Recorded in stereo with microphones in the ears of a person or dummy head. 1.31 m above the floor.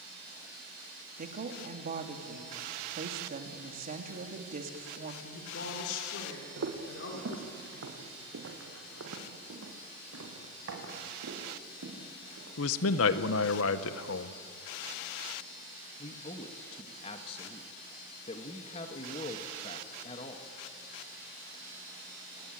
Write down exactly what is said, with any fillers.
Pickle and barbecue. Place them in the center of the disc form. It was midnight when I arrived at home. We owe it to the Absolute that we have a world fact at all.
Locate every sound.
1.2 s a woman speaking: 45° right (ahead or behind), 2.5 m
5.2 s a woman speaking: 75° left (ahead or behind), 4.5 m
6.6 s footsteps: 60° right (ahead or behind), 3 m; by 12.5 s 80° right, 7 m
12.6 s a man speaking: 75° left (ahead or behind), 1.0 m
16.0 s a man speaking: 35° left (ahead or behind), 1.8 m